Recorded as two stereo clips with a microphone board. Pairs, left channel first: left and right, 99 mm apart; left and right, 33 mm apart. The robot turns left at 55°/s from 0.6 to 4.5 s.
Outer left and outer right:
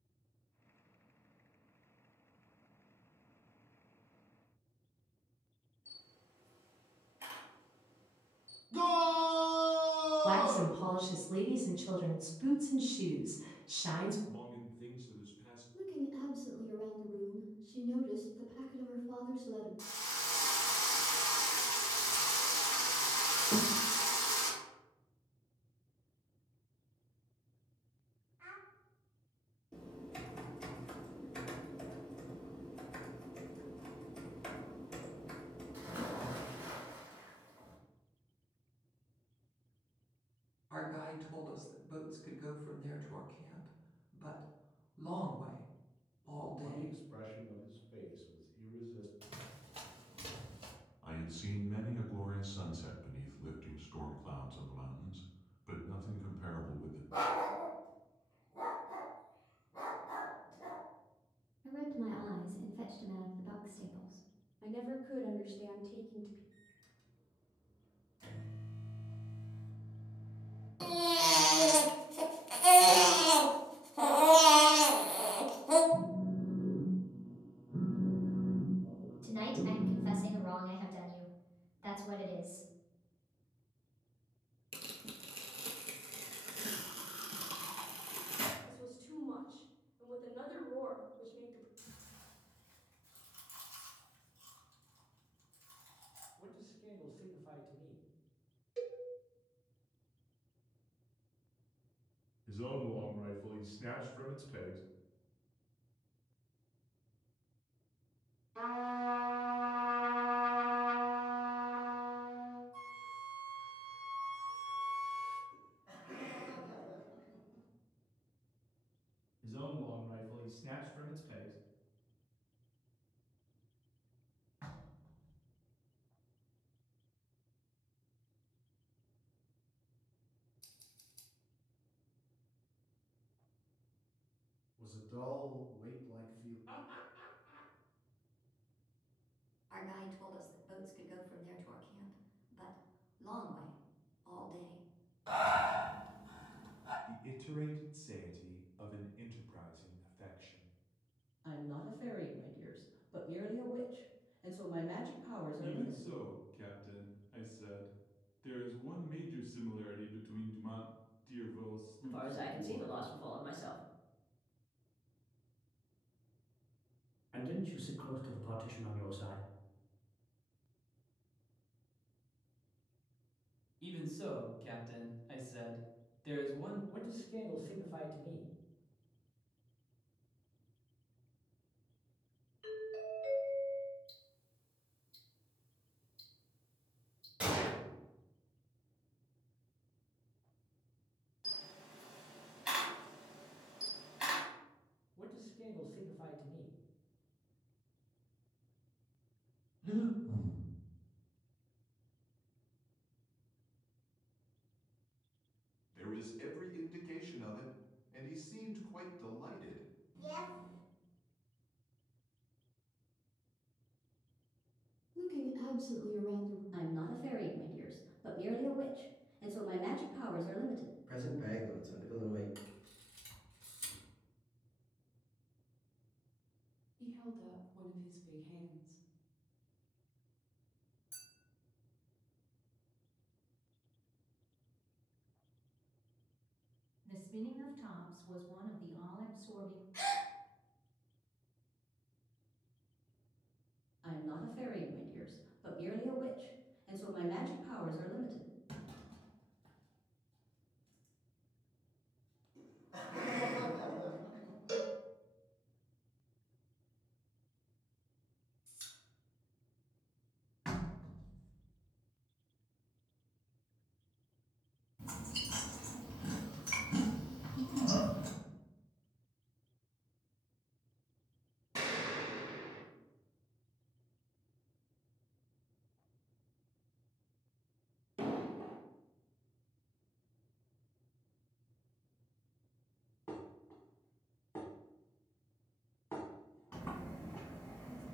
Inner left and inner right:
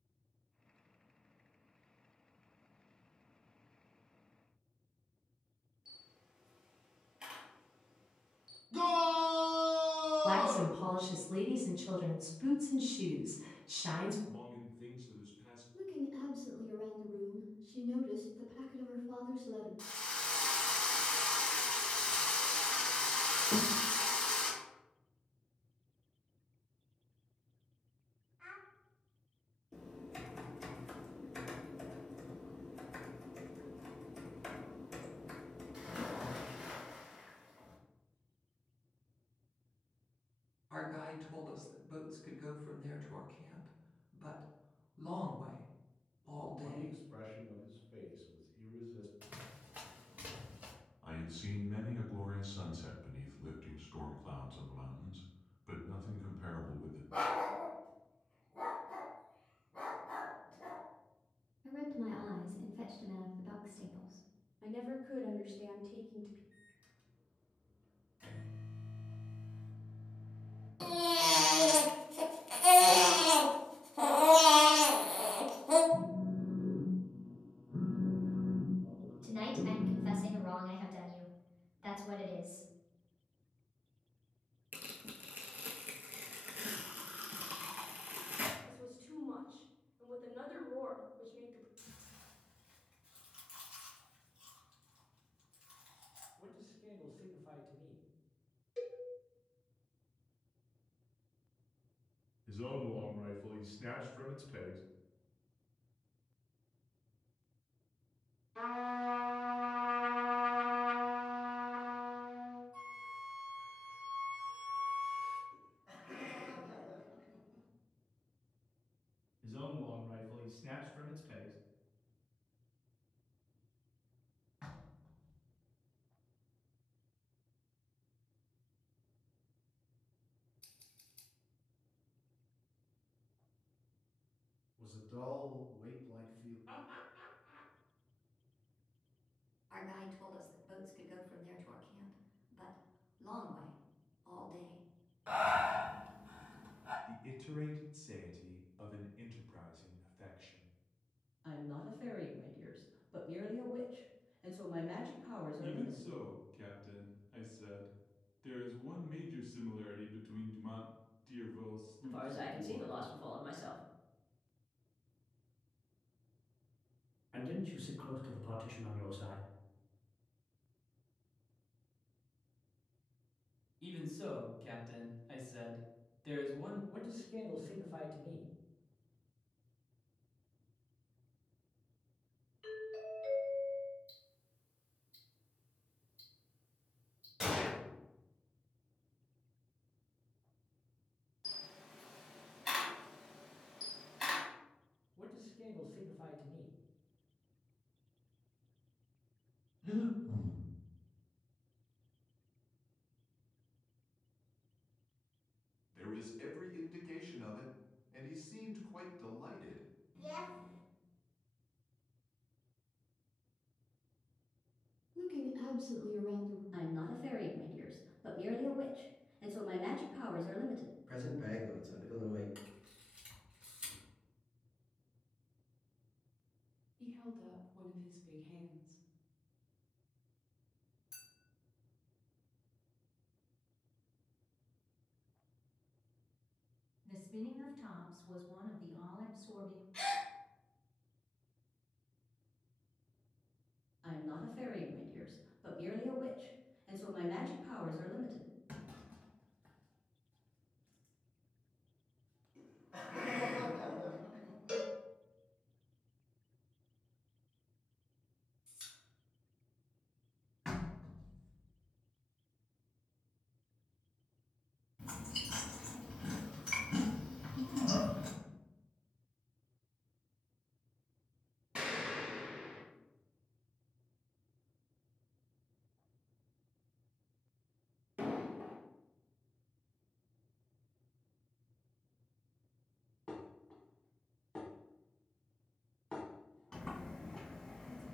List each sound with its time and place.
5.8 s a camera shutter: 25° right (ahead or behind), 0.9 m
8.7 s a shout: 20° right (ahead or behind), 1.2 m
10.2 s a woman speaking: 5° right (ahead or behind), 1.2 m
14.3 s a man speaking: 20° left (ahead or behind), 1.6 m
15.7 s a woman speaking: centre (ahead or behind), 1.2 m
19.8 s a drill: 35° left (ahead or behind), 0.7 m
23.5 s a thud: centre (ahead or behind), 1.0 m
28.4 s a child speaking: 20° right (ahead or behind), 1.0 m
29.7 s typing on a keyboard: 5° left (ahead or behind), 0.9 m
35.7 s a splash: 25° right (ahead or behind), 1.4 m
40.7 s a woman speaking: 20° left (ahead or behind), 1.8 m
46.5 s a man speaking: 10° right (ahead or behind), 1.2 m
49.2 s running footsteps: 75° right (ahead or behind), 0.9 m; by 50.7 s 60° right (ahead or behind), 1.4 m
51.0 s a man speaking: 5° right (ahead or behind), 1.3 m
57.1 s a dog barking: 30° left (ahead or behind), 1.2 m
61.6 s a woman speaking: 20° right (ahead or behind), 1.3 m
64.6 s a woman speaking: 20° right (ahead or behind), 1.5 m
66.5 s a microwave: 45° right (ahead or behind), 1.7 m
70.8 s a baby crying: 5° left (ahead or behind), 0.5 m
75.9 s a phone buzzing: 25° left (ahead or behind), 1.1 m
79.2 s a woman speaking: 25° right (ahead or behind), 1.8 m
84.7 s tearing paper: 75° right (ahead or behind), 0.6 m
88.7 s a woman speaking: 45° right (ahead or behind), 1.4 m
91.8 s chewing: 30° right (ahead or behind), 1.2 m
96.4 s a man speaking: 5° right (ahead or behind), 1.3 m
98.8 s a cowbell: centre (ahead or behind), 0.6 m
102.5 s a man speaking: 5° left (ahead or behind), 1.7 m
108.5 s a trumpet: 15° right (ahead or behind), 2.0 m
112.7 s a flute: 30° right (ahead or behind), 1.7 m
115.5 s laughter: 15° right (ahead or behind), 1.5 m
119.4 s a man speaking: 45° right (ahead or behind), 1.7 m
124.6 s knocking: 20° right (ahead or behind), 0.7 m
130.6 s scissors: 40° left (ahead or behind), 0.6 m
134.8 s a man speaking: 25° right (ahead or behind), 1.6 m
136.7 s laughter: 15° left (ahead or behind), 1.6 m
139.7 s a woman speaking: 5° left (ahead or behind), 1.5 m
145.3 s breathing: 60° right (ahead or behind), 0.7 m
147.1 s a man speaking: 25° right (ahead or behind), 1.0 m
151.4 s a woman speaking: 30° right (ahead or behind), 1.3 m
155.6 s a man speaking: 15° left (ahead or behind), 1.0 m
162.0 s a man speaking: 20° left (ahead or behind), 1.2 m
167.3 s a man speaking: 5° left (ahead or behind), 1.4 m
173.8 s a man speaking: 5° left (ahead or behind), 1.0 m
176.9 s a man speaking: 15° left (ahead or behind), 1.4 m
182.6 s a doorbell: 25° right (ahead or behind), 1.7 m
184.1 s ticking: 65° right (ahead or behind), 1.2 m
187.4 s a gunshot: 15° right (ahead or behind), 1.4 m
191.4 s a camera shutter: 5° right (ahead or behind), 1.0 m
195.2 s a man speaking: 10° left (ahead or behind), 1.8 m
199.8 s breathing: 20° right (ahead or behind), 1.2 m
205.9 s a man speaking: 10° left (ahead or behind), 1.4 m
210.2 s a child speaking: 40° right (ahead or behind), 0.8 m
215.2 s a woman speaking: 30° right (ahead or behind), 1.3 m
216.7 s a woman speaking: 30° right (ahead or behind), 1.1 m
221.1 s a man speaking: 15° right (ahead or behind), 1.3 m
222.6 s a camera shutter: 30° right (ahead or behind), 1.9 m
227.0 s a woman speaking: 35° right (ahead or behind), 1.6 m
231.1 s a clink: 20° right (ahead or behind), 1.3 m
237.1 s a woman speaking: 20° right (ahead or behind), 1.1 m
239.9 s a gasp: 25° left (ahead or behind), 1.5 m
244.0 s a woman speaking: 5° right (ahead or behind), 1.5 m
248.7 s a clunk: 75° right (ahead or behind), 0.8 m
252.6 s laughter: 40° right (ahead or behind), 1.7 m
254.7 s a cowbell: 30° right (ahead or behind), 0.8 m
258.7 s a pop: 25° right (ahead or behind), 1.6 m
260.6 s knocking: centre (ahead or behind), 0.9 m
265.0 s chewing: 25° right (ahead or behind), 1.9 m
271.8 s an explosion: 35° right (ahead or behind), 1.9 m
278.2 s an explosion: 80° right, 0.8 m
283.3 s dishes clattering: 25° left (ahead or behind), 0.8 m
286.7 s a sliding door: 15° left (ahead or behind), 1.9 m